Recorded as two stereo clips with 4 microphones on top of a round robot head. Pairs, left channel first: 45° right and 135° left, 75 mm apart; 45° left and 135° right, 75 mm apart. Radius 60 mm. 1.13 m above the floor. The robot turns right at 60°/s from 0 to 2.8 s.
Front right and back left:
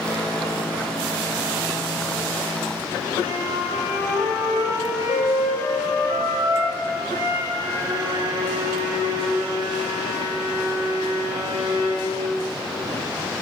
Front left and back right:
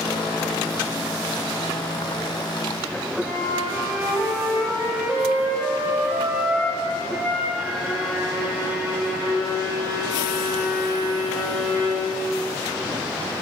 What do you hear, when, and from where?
3.2 s a flute: 70° right, 1.7 m
7.6 s a violin: 135° left, 2.0 m